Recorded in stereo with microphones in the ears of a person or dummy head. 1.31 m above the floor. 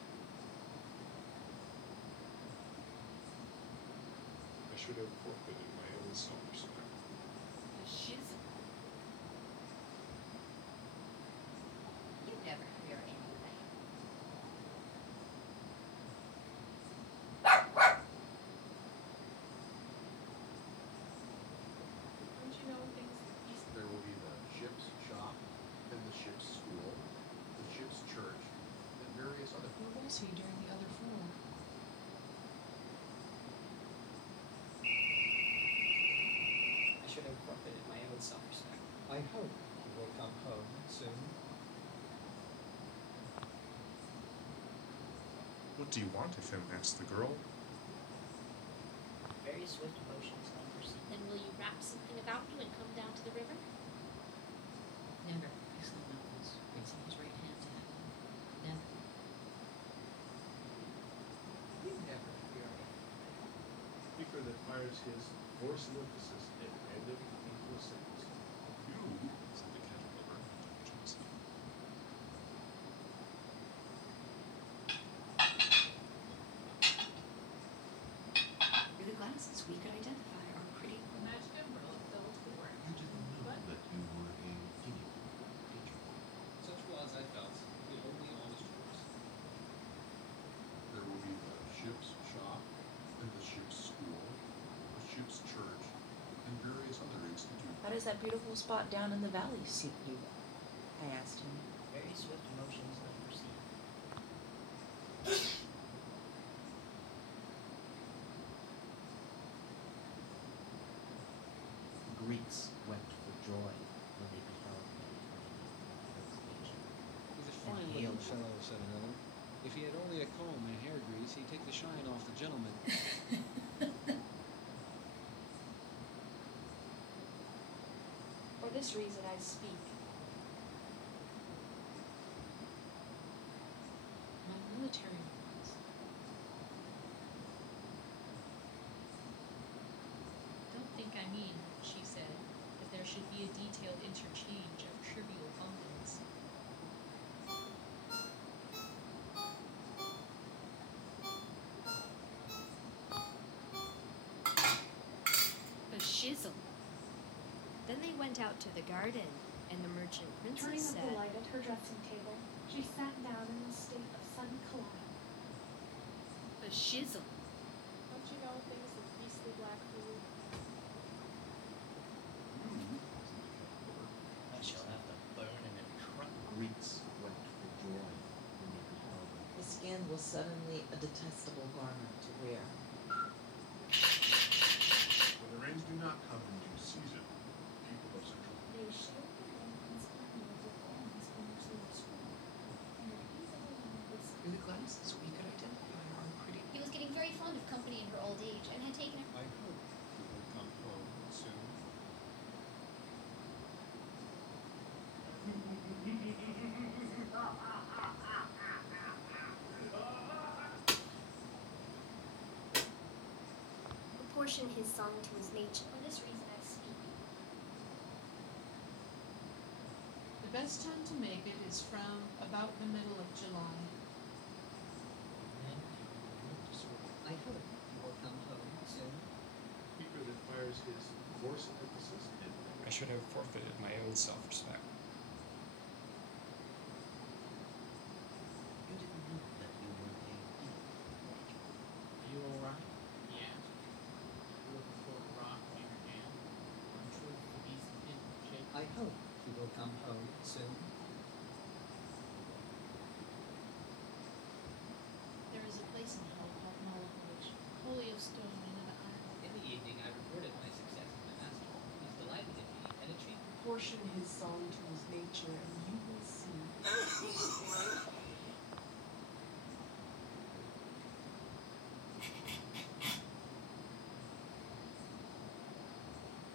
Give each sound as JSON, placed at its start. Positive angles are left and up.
{"t": 4.7, "sound": "a man speaking", "side_deg": 20, "distance_m": 1.9}
{"t": 7.7, "sound": "a woman speaking", "side_deg": 0, "distance_m": 3.0}
{"t": 12.2, "sound": "a woman speaking", "side_deg": 0, "distance_m": 2.5}
{"t": 17.4, "sound": "a dog barking", "side_deg": 15, "distance_m": 0.8}
{"t": 22.4, "sound": "a woman speaking", "side_deg": 0, "distance_m": 3.0}
{"t": 23.7, "sound": "a man speaking", "side_deg": 15, "distance_m": 2.0}
{"t": 29.8, "sound": "a woman speaking", "side_deg": 65, "distance_m": 1.2}
{"t": 34.8, "sound": "an alarm", "side_deg": 15, "distance_m": 1.9}
{"t": 37.0, "sound": "a man speaking", "side_deg": 15, "distance_m": 3.0}
{"t": 39.1, "sound": "a man speaking", "side_deg": 10, "distance_m": 3.0}
{"t": 45.8, "sound": "a man speaking", "side_deg": 65, "distance_m": 0.7}
{"t": 49.4, "sound": "a man speaking", "side_deg": 0, "distance_m": 2.5}
{"t": 51.1, "sound": "a woman speaking", "side_deg": -5, "distance_m": 1.4}
{"t": 55.2, "sound": "a woman speaking", "side_deg": 55, "distance_m": 1.1}
{"t": 61.8, "sound": "a woman speaking", "side_deg": -25, "distance_m": 1.2}
{"t": 64.2, "sound": "a man speaking", "side_deg": 10, "distance_m": 1.0}
{"t": 68.8, "sound": "a man speaking", "side_deg": 70, "distance_m": 0.8}
{"t": 74.9, "sound": "dishes clattering", "side_deg": 25, "distance_m": 2.0}
{"t": 79.0, "sound": "a woman speaking", "side_deg": -5, "distance_m": 2.0}
{"t": 81.1, "sound": "a woman speaking", "side_deg": 20, "distance_m": 1.2}
{"t": 82.8, "sound": "a man speaking", "side_deg": -15, "distance_m": 1.4}
{"t": 86.6, "sound": "a man speaking", "side_deg": -5, "distance_m": 3.0}
{"t": 90.9, "sound": "a man speaking", "side_deg": 30, "distance_m": 1.3}
{"t": 97.8, "sound": "a woman speaking", "side_deg": -20, "distance_m": 0.6}
{"t": 101.8, "sound": "a man speaking", "side_deg": 40, "distance_m": 1.3}
{"t": 105.2, "sound": "a sneeze", "side_deg": 25, "distance_m": 2.0}
{"t": 112.1, "sound": "a man speaking", "side_deg": 25, "distance_m": 0.7}
{"t": 117.4, "sound": "a man speaking", "side_deg": 35, "distance_m": 0.5}
{"t": 122.8, "sound": "a giggle", "side_deg": -35, "distance_m": 0.8}
{"t": 128.6, "sound": "a woman speaking", "side_deg": 10, "distance_m": 3.0}
{"t": 134.4, "sound": "a woman speaking", "side_deg": 55, "distance_m": 1.0}
{"t": 140.7, "sound": "a woman speaking", "side_deg": -40, "distance_m": 0.7}
{"t": 147.5, "sound": "a ringtone", "side_deg": 0, "distance_m": 3.0}
{"t": 154.4, "sound": "dishes clattering", "side_deg": -40, "distance_m": 0.6}
{"t": 155.9, "sound": "a woman speaking", "side_deg": 0, "distance_m": 0.6}
{"t": 157.9, "sound": "a woman speaking", "side_deg": 65, "distance_m": 0.5}
{"t": 160.6, "sound": "a woman speaking", "side_deg": 10, "distance_m": 3.0}
{"t": 166.6, "sound": "a woman speaking", "side_deg": 5, "distance_m": 0.6}
{"t": 168.1, "sound": "a woman speaking", "side_deg": -20, "distance_m": 0.5}
{"t": 170.5, "sound": "a drawer", "side_deg": -5, "distance_m": 1.1}
{"t": 172.5, "sound": "a man speaking", "side_deg": 85, "distance_m": 0.6}
{"t": 174.5, "sound": "a man speaking", "side_deg": 5, "distance_m": 1.8}
{"t": 176.3, "sound": "a man speaking", "side_deg": -20, "distance_m": 1.7}
{"t": 179.6, "sound": "a woman speaking", "side_deg": -5, "distance_m": 0.7}
{"t": 183.1, "sound": "a camera shutter", "side_deg": 20, "distance_m": 2.5}
{"t": 185.4, "sound": "a man speaking", "side_deg": 5, "distance_m": 2.5}
{"t": 188.7, "sound": "a woman speaking", "side_deg": 10, "distance_m": 2.5}
{"t": 194.4, "sound": "a woman speaking", "side_deg": 45, "distance_m": 1.2}
{"t": 196.7, "sound": "a woman speaking", "side_deg": -25, "distance_m": 0.8}
{"t": 199.3, "sound": "a man speaking", "side_deg": 40, "distance_m": 0.9}
{"t": 205.2, "sound": "laughter", "side_deg": 5, "distance_m": 3.0}
{"t": 210.9, "sound": "hammering", "side_deg": 0, "distance_m": 1.9}
{"t": 214.2, "sound": "a woman speaking", "side_deg": 75, "distance_m": 0.9}
{"t": 215.9, "sound": "a woman speaking", "side_deg": 15, "distance_m": 3.5}
{"t": 220.4, "sound": "a woman speaking", "side_deg": 20, "distance_m": 0.8}
{"t": 225.5, "sound": "a man speaking", "side_deg": 30, "distance_m": 1.7}
{"t": 227.2, "sound": "a man speaking", "side_deg": -5, "distance_m": 2.5}
{"t": 230.0, "sound": "a man speaking", "side_deg": -20, "distance_m": 1.3}
{"t": 232.8, "sound": "a man speaking", "side_deg": -50, "distance_m": 0.6}
{"t": 238.9, "sound": "a man speaking", "side_deg": -5, "distance_m": 2.5}
{"t": 242.2, "sound": "a man speaking", "side_deg": 10, "distance_m": 2.5}
{"t": 248.7, "sound": "a man speaking", "side_deg": 20, "distance_m": 0.7}
{"t": 255.5, "sound": "a woman speaking", "side_deg": -40, "distance_m": 0.7}
{"t": 259.4, "sound": "a man speaking", "side_deg": 10, "distance_m": 2.0}
{"t": 263.4, "sound": "a woman speaking", "side_deg": 0, "distance_m": 2.5}
{"t": 266.8, "sound": "a cough", "side_deg": 10, "distance_m": 3.0}
{"t": 272.2, "sound": "a zipper", "side_deg": 15, "distance_m": 2.5}